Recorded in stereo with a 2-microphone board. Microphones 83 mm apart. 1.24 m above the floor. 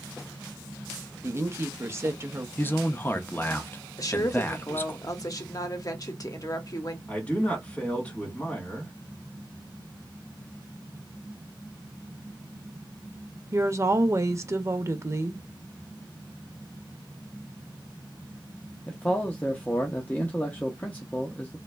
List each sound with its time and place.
1.2 s a woman speaking: 30° right (ahead or behind), 0.7 m
2.6 s a man speaking: 25° left (ahead or behind), 0.6 m
4.0 s a woman speaking: 45° left (ahead or behind), 0.7 m
7.1 s a man speaking: 15° left (ahead or behind), 1.7 m
13.5 s a woman speaking: 35° right (ahead or behind), 0.5 m
18.9 s a man speaking: 20° left (ahead or behind), 0.6 m